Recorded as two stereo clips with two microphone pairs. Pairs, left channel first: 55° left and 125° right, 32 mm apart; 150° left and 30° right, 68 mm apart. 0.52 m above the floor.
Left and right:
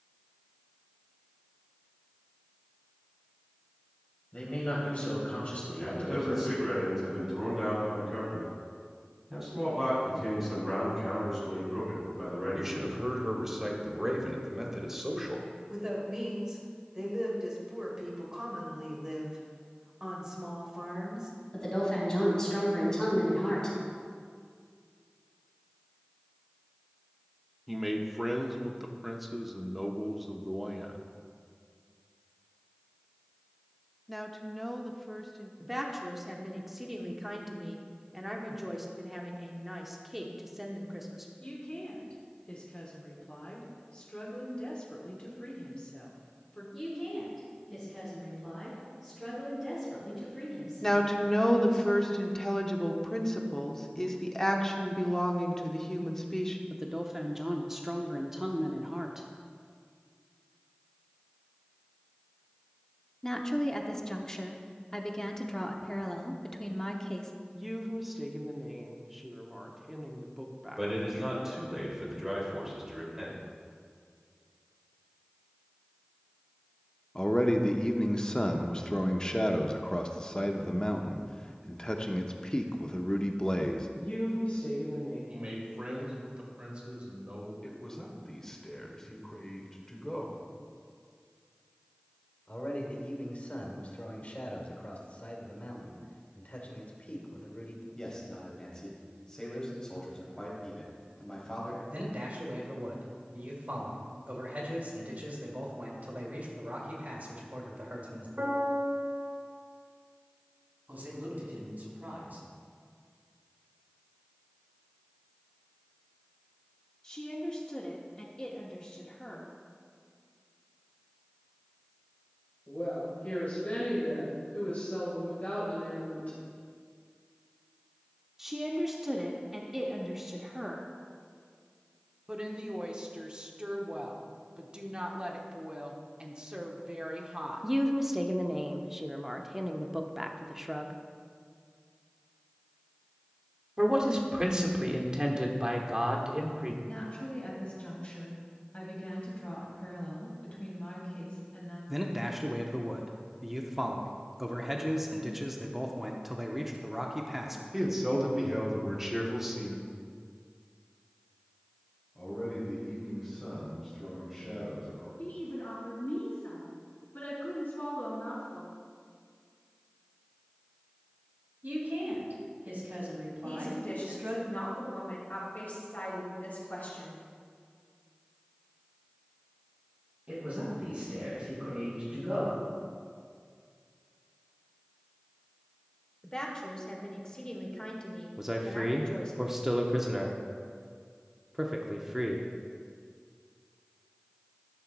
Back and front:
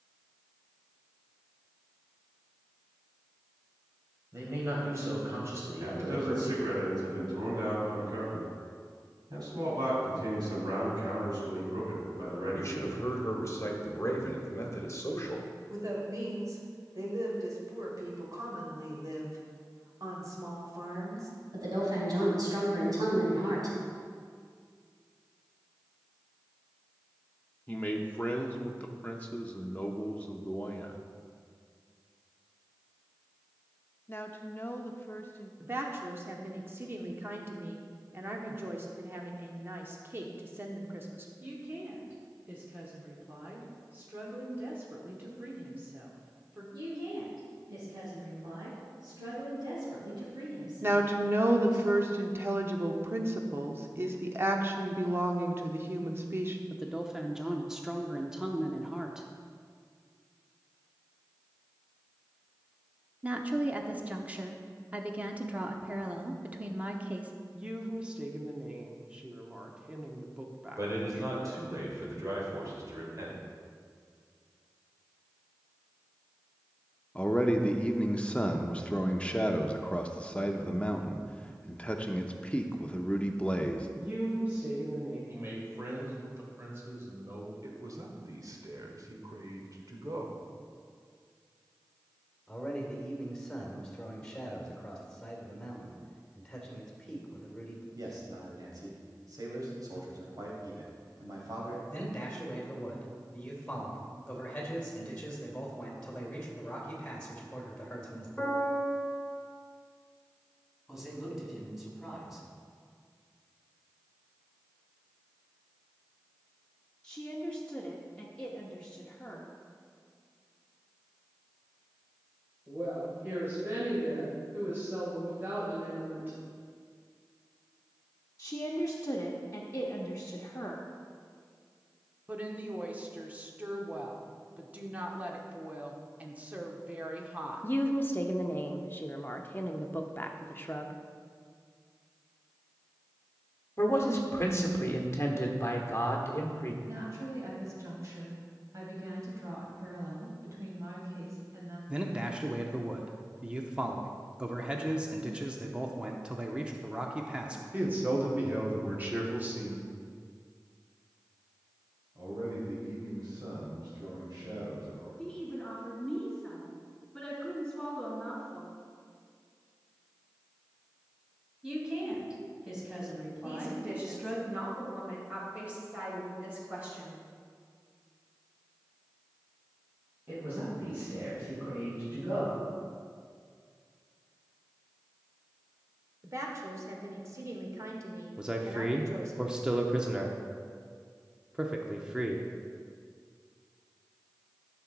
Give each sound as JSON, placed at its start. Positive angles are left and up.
{"t": 4.3, "sound": "a man speaking", "azimuth_deg": 15, "distance_m": 3.0}
{"t": 5.8, "sound": "a man speaking", "azimuth_deg": -40, "distance_m": 4.0}
{"t": 12.5, "sound": "a man speaking", "azimuth_deg": 165, "distance_m": 1.3}
{"t": 15.7, "sound": "a woman speaking", "azimuth_deg": -55, "distance_m": 2.5}
{"t": 21.5, "sound": "a woman speaking", "azimuth_deg": -10, "distance_m": 3.5}
{"t": 27.7, "sound": "a man speaking", "azimuth_deg": 170, "distance_m": 0.7}
{"t": 34.1, "sound": "a woman speaking", "azimuth_deg": 155, "distance_m": 0.7}
{"t": 35.6, "sound": "a woman speaking", "azimuth_deg": -50, "distance_m": 1.0}
{"t": 41.4, "sound": "a woman speaking", "azimuth_deg": 15, "distance_m": 1.5}
{"t": 46.7, "sound": "a woman speaking", "azimuth_deg": -35, "distance_m": 3.5}
{"t": 50.8, "sound": "a woman speaking", "azimuth_deg": -15, "distance_m": 0.8}
{"t": 56.7, "sound": "a woman speaking", "azimuth_deg": -80, "distance_m": 0.7}
{"t": 63.2, "sound": "a woman speaking", "azimuth_deg": 0, "distance_m": 0.7}
{"t": 67.5, "sound": "a woman speaking", "azimuth_deg": -55, "distance_m": 0.9}
{"t": 70.8, "sound": "a man speaking", "azimuth_deg": -50, "distance_m": 2.5}
{"t": 77.2, "sound": "a man speaking", "azimuth_deg": 90, "distance_m": 0.7}
{"t": 84.0, "sound": "a woman speaking", "azimuth_deg": 25, "distance_m": 2.0}
{"t": 85.3, "sound": "a man speaking", "azimuth_deg": -75, "distance_m": 2.5}
{"t": 87.6, "sound": "a man speaking", "azimuth_deg": -15, "distance_m": 1.4}
{"t": 92.5, "sound": "a man speaking", "azimuth_deg": 75, "distance_m": 2.0}
{"t": 98.0, "sound": "a man speaking", "azimuth_deg": -10, "distance_m": 2.5}
{"t": 101.9, "sound": "a man speaking", "azimuth_deg": -135, "distance_m": 2.5}
{"t": 108.4, "sound": "a piano", "azimuth_deg": -130, "distance_m": 2.0}
{"t": 110.9, "sound": "a man speaking", "azimuth_deg": -115, "distance_m": 3.0}
{"t": 117.0, "sound": "a woman speaking", "azimuth_deg": 85, "distance_m": 1.0}
{"t": 122.7, "sound": "a woman speaking", "azimuth_deg": 25, "distance_m": 3.0}
{"t": 128.4, "sound": "a woman speaking", "azimuth_deg": 170, "distance_m": 0.8}
{"t": 132.3, "sound": "a woman speaking", "azimuth_deg": -80, "distance_m": 1.1}
{"t": 137.6, "sound": "a woman speaking", "azimuth_deg": 175, "distance_m": 0.7}
{"t": 143.8, "sound": "a man speaking", "azimuth_deg": -175, "distance_m": 1.1}
{"t": 146.9, "sound": "a woman speaking", "azimuth_deg": 10, "distance_m": 3.0}
{"t": 151.9, "sound": "a man speaking", "azimuth_deg": -65, "distance_m": 0.7}
{"t": 157.7, "sound": "a man speaking", "azimuth_deg": -60, "distance_m": 1.5}
{"t": 162.2, "sound": "a man speaking", "azimuth_deg": -35, "distance_m": 2.5}
{"t": 165.2, "sound": "a woman speaking", "azimuth_deg": 75, "distance_m": 3.5}
{"t": 171.6, "sound": "a woman speaking", "azimuth_deg": -110, "distance_m": 3.0}
{"t": 173.4, "sound": "a woman speaking", "azimuth_deg": 35, "distance_m": 3.0}
{"t": 180.3, "sound": "a man speaking", "azimuth_deg": -85, "distance_m": 4.0}
{"t": 186.2, "sound": "a woman speaking", "azimuth_deg": -5, "distance_m": 1.5}
{"t": 188.4, "sound": "a man speaking", "azimuth_deg": -75, "distance_m": 0.7}